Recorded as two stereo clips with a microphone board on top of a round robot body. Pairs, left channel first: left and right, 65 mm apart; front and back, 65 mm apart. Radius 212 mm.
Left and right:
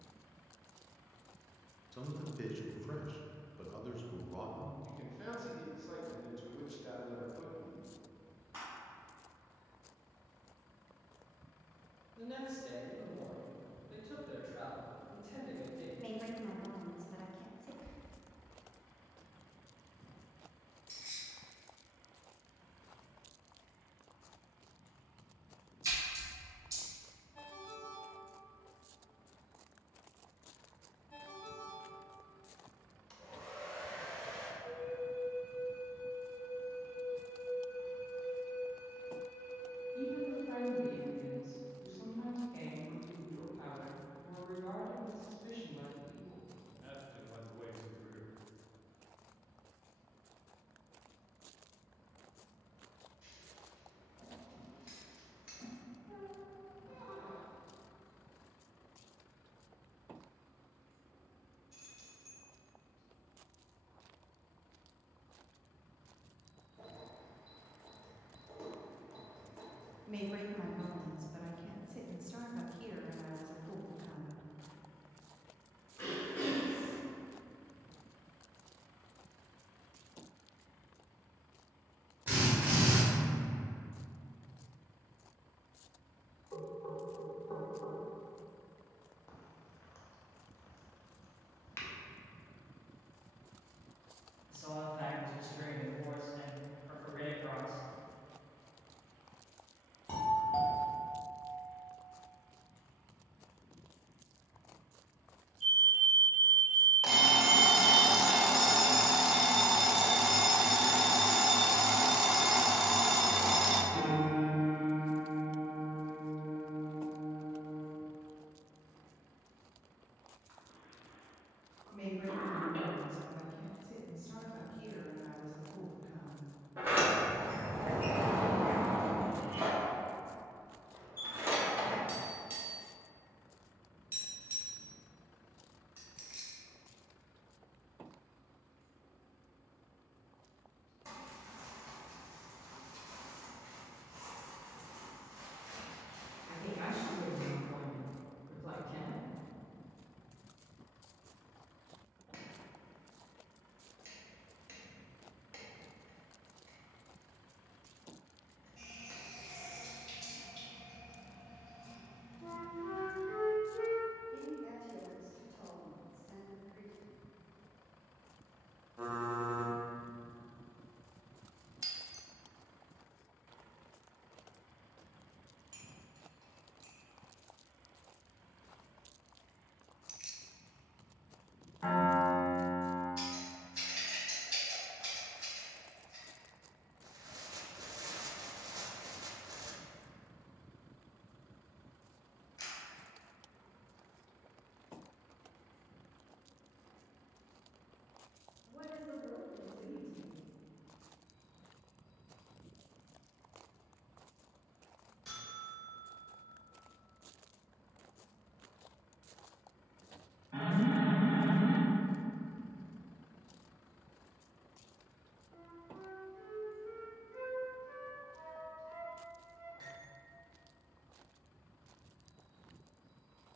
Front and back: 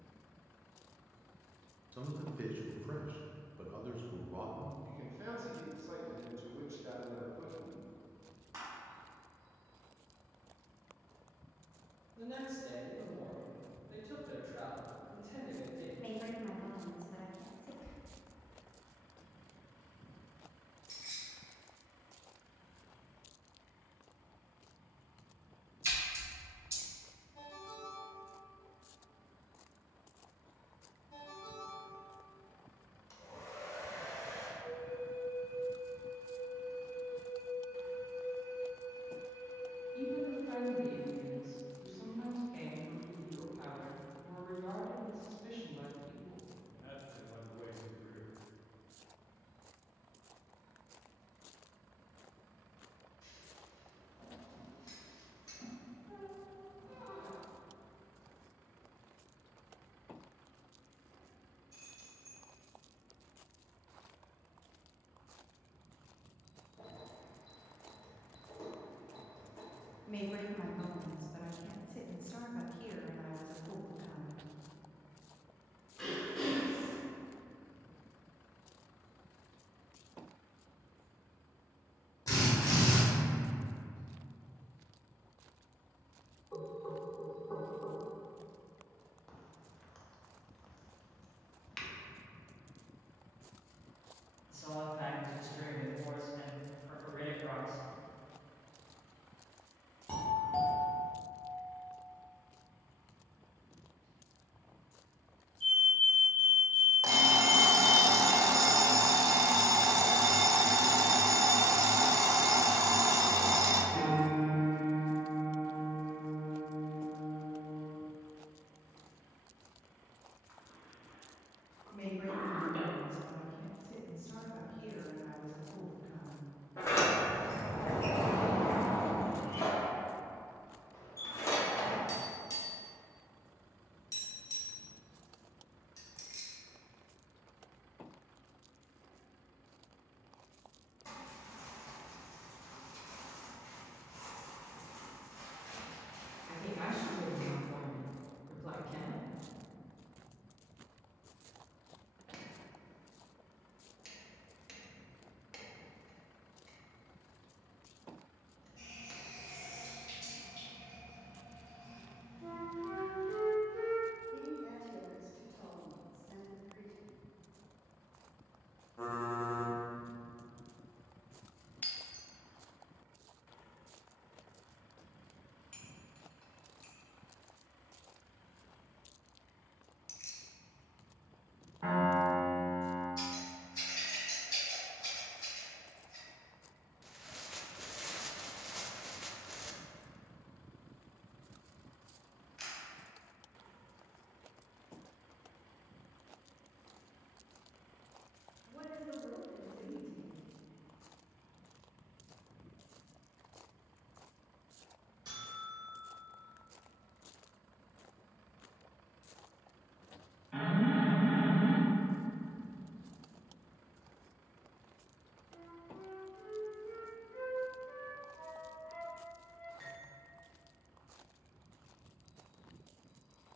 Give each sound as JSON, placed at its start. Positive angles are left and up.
{"t": 1.9, "sound": "a man speaking", "azimuth_deg": 180, "distance_m": 0.7}
{"t": 4.8, "sound": "a man speaking", "azimuth_deg": 180, "distance_m": 1.0}
{"t": 8.5, "sound": "crushing", "azimuth_deg": -150, "distance_m": 1.2}
{"t": 12.2, "sound": "a man speaking", "azimuth_deg": -165, "distance_m": 1.5}
{"t": 16.0, "sound": "a woman speaking", "azimuth_deg": 25, "distance_m": 0.9}
{"t": 17.8, "sound": "a door slam", "azimuth_deg": 155, "distance_m": 0.9}
{"t": 20.9, "sound": "keys jangling", "azimuth_deg": 30, "distance_m": 1.4}
{"t": 25.8, "sound": "a splash", "azimuth_deg": -130, "distance_m": 0.5}
{"t": 27.4, "sound": "a ringtone", "azimuth_deg": 20, "distance_m": 0.7}
{"t": 33.1, "sound": "a hair dryer", "azimuth_deg": 15, "distance_m": 0.8}
{"t": 34.6, "sound": "a flute", "azimuth_deg": -35, "distance_m": 1.7}
{"t": 40.0, "sound": "a woman speaking", "azimuth_deg": 95, "distance_m": 1.4}
{"t": 46.8, "sound": "a man speaking", "azimuth_deg": -25, "distance_m": 0.9}
{"t": 53.2, "sound": "scissors", "azimuth_deg": -20, "distance_m": 1.8}
{"t": 56.1, "sound": "a squeak", "azimuth_deg": -135, "distance_m": 0.8}
{"t": 61.7, "sound": "keys jangling", "azimuth_deg": -175, "distance_m": 1.3}
{"t": 66.8, "sound": "keys jangling", "azimuth_deg": -15, "distance_m": 1.2}
{"t": 70.1, "sound": "a woman speaking", "azimuth_deg": -35, "distance_m": 0.8}
{"t": 76.0, "sound": "throat clearing", "azimuth_deg": 80, "distance_m": 1.3}
{"t": 82.3, "sound": "a drill", "azimuth_deg": -30, "distance_m": 0.9}
{"t": 86.5, "sound": "knocking", "azimuth_deg": 60, "distance_m": 0.9}
{"t": 89.3, "sound": "a crack", "azimuth_deg": 75, "distance_m": 0.8}
{"t": 94.5, "sound": "a man speaking", "azimuth_deg": 20, "distance_m": 1.4}
{"t": 100.1, "sound": "a doorbell", "azimuth_deg": 45, "distance_m": 1.4}
{"t": 105.6, "sound": "a fire alarm", "azimuth_deg": -5, "distance_m": 1.8}
{"t": 107.0, "sound": "an alarm clock", "azimuth_deg": -175, "distance_m": 0.5}
{"t": 113.9, "sound": "a piano", "azimuth_deg": -125, "distance_m": 1.7}
{"t": 120.5, "sound": "a cough", "azimuth_deg": -135, "distance_m": 1.1}
{"t": 121.9, "sound": "a woman speaking", "azimuth_deg": -15, "distance_m": 1.3}
{"t": 126.8, "sound": "a sliding door", "azimuth_deg": -40, "distance_m": 0.9}
{"t": 132.1, "sound": "tapping", "azimuth_deg": -30, "distance_m": 0.8}
{"t": 136.2, "sound": "keys jangling", "azimuth_deg": -160, "distance_m": 0.8}
{"t": 141.1, "sound": "crumpling", "azimuth_deg": -45, "distance_m": 1.0}
{"t": 146.5, "sound": "a woman speaking", "azimuth_deg": -110, "distance_m": 0.9}
{"t": 152.3, "sound": "chopping", "azimuth_deg": -105, "distance_m": 0.9}
{"t": 158.8, "sound": "a running tap", "azimuth_deg": 5, "distance_m": 1.8}
{"t": 162.4, "sound": "a flute", "azimuth_deg": 140, "distance_m": 0.5}
{"t": 164.3, "sound": "a woman speaking", "azimuth_deg": -35, "distance_m": 1.4}
{"t": 169.0, "sound": "typing on a keyboard", "azimuth_deg": -35, "distance_m": 0.9}
{"t": 171.8, "sound": "breaking glass", "azimuth_deg": -65, "distance_m": 0.5}
{"t": 175.7, "sound": "cutlery clinking", "azimuth_deg": -75, "distance_m": 0.6}
{"t": 180.1, "sound": "keys jangling", "azimuth_deg": -20, "distance_m": 0.5}
{"t": 181.8, "sound": "a piano", "azimuth_deg": 155, "distance_m": 0.6}
{"t": 183.2, "sound": "scissors", "azimuth_deg": -15, "distance_m": 2.0}
{"t": 187.0, "sound": "tearing paper", "azimuth_deg": -95, "distance_m": 0.5}
{"t": 192.6, "sound": "a camera shutter", "azimuth_deg": 80, "distance_m": 0.7}
{"t": 198.7, "sound": "a woman speaking", "azimuth_deg": -130, "distance_m": 1.2}
{"t": 205.2, "sound": "a buzzer", "azimuth_deg": 175, "distance_m": 0.9}
{"t": 210.5, "sound": "an alarm", "azimuth_deg": -90, "distance_m": 1.2}
{"t": 215.5, "sound": "a flute", "azimuth_deg": -15, "distance_m": 1.8}
{"t": 219.8, "sound": "cutlery clinking", "azimuth_deg": -90, "distance_m": 0.8}